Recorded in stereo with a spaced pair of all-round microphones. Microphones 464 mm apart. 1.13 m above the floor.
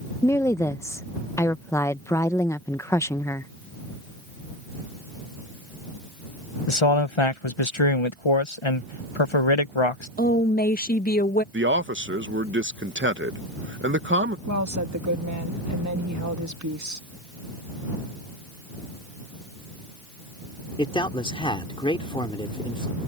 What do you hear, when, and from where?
0.2 s a woman speaking: 5° left (ahead or behind)
6.7 s a man speaking: 80° left
10.2 s a woman speaking: 20° left (ahead or behind)
11.5 s a man speaking: 25° right (ahead or behind)
14.5 s a woman speaking: 35° right (ahead or behind)
20.8 s a man speaking: 10° left (ahead or behind)